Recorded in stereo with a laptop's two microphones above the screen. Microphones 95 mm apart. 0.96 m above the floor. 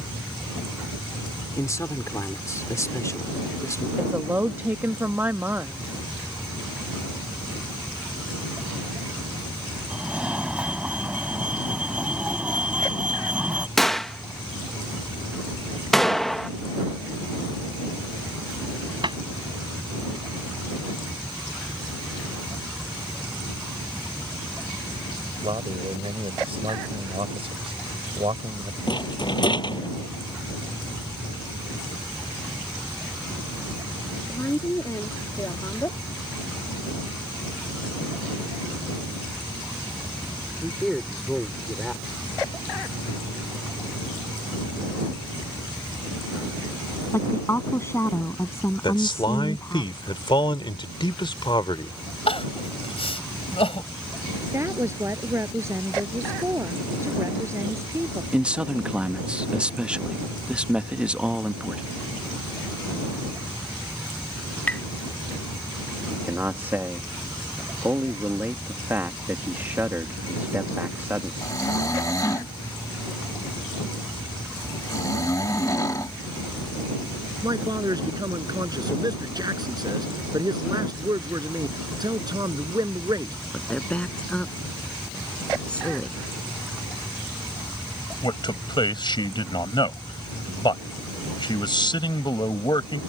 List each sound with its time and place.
1.6 s a man speaking: 35° left (ahead or behind)
4.0 s a woman speaking: 25° right (ahead or behind)
9.9 s a fire alarm: 10° right (ahead or behind)
13.8 s a gunshot: 5° left (ahead or behind)
19.0 s a cupboard door: 55° right (ahead or behind)
25.4 s a man speaking: 85° right
28.9 s a rattle: 55° left (ahead or behind)
34.3 s a woman speaking: 35° left (ahead or behind)
40.6 s a man speaking: 5° left (ahead or behind)
47.1 s a woman speaking: 30° left (ahead or behind)
48.8 s a man speaking: 60° left (ahead or behind)
52.3 s crying: 85° left
54.5 s a woman speaking: 30° right (ahead or behind)
58.3 s a man speaking: 10° right (ahead or behind)
64.7 s tapping: 15° left (ahead or behind)
66.1 s a man speaking: 25° right (ahead or behind)
71.4 s snoring: 40° left (ahead or behind)
77.4 s a man speaking: 45° right (ahead or behind)
83.5 s a woman speaking: 10° left (ahead or behind)
88.2 s a man speaking: 55° left (ahead or behind)